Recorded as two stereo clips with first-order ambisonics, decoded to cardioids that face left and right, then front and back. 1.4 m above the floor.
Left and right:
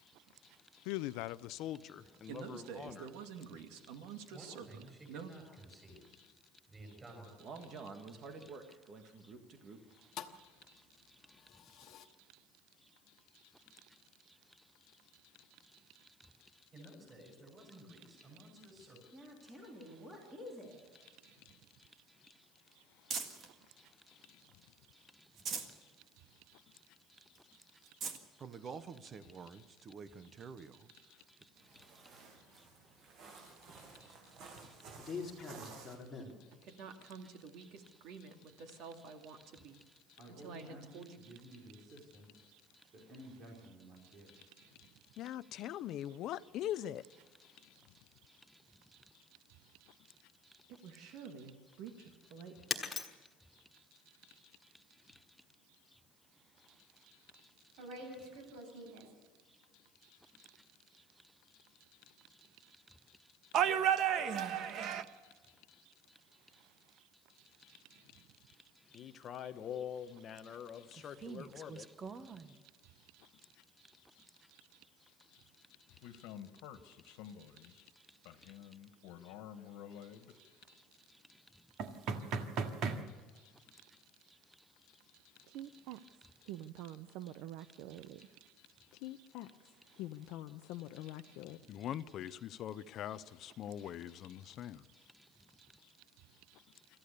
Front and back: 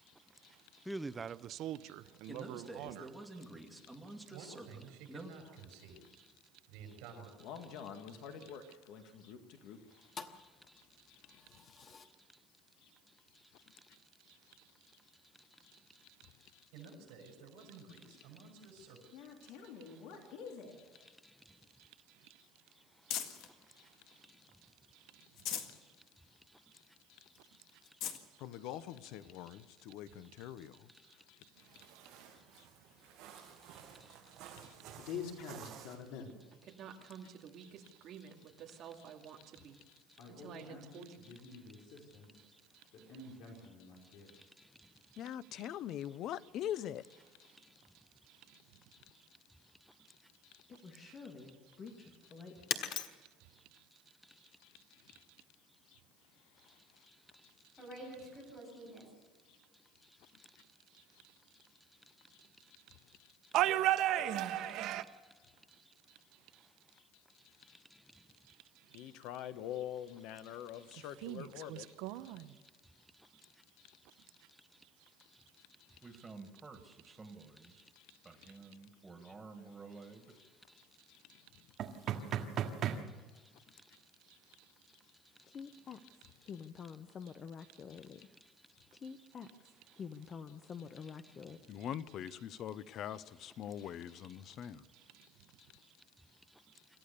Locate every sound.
0.8 s a man speaking: 85° left, 0.6 m; by 3.2 s 165° left, 1.4 m
2.3 s a man speaking: 90° right, 2.5 m
4.3 s a man speaking: 165° right, 8 m
7.4 s a man speaking: 30° right, 1.8 m
10.2 s a thud: 55° left, 1.1 m
16.7 s a man speaking: 155° right, 7 m
19.1 s a woman speaking: 10° right, 3.5 m
23.1 s crumpling: 35° right, 1.7 m
28.4 s a man speaking: 25° right, 0.9 m
31.6 s footsteps: 140° right, 8 m; by 36.0 s 125° right, 3.5 m
35.0 s a man speaking: 10° left, 4.5 m
36.5 s a woman speaking: 130° right, 2.5 m
40.2 s a man speaking: 30° right, 4.5 m
45.2 s a woman speaking: 45° left, 0.5 m
50.7 s a woman speaking: 60° right, 2 m
52.7 s breaking glass: 15° left, 1.4 m
57.8 s a woman speaking: 80° right, 8.5 m
63.5 s a shout: 140° right, 1.1 m
68.9 s a man speaking: 30° left, 1.0 m
70.9 s a woman speaking: 160° right, 1.0 m
76.0 s a man speaking: 100° left, 1.6 m
81.8 s knocking: 130° right, 1.6 m
85.5 s a woman speaking: 60° right, 0.7 m
88.9 s a woman speaking: 65° left, 0.7 m
91.7 s a man speaking: 45° left, 0.6 m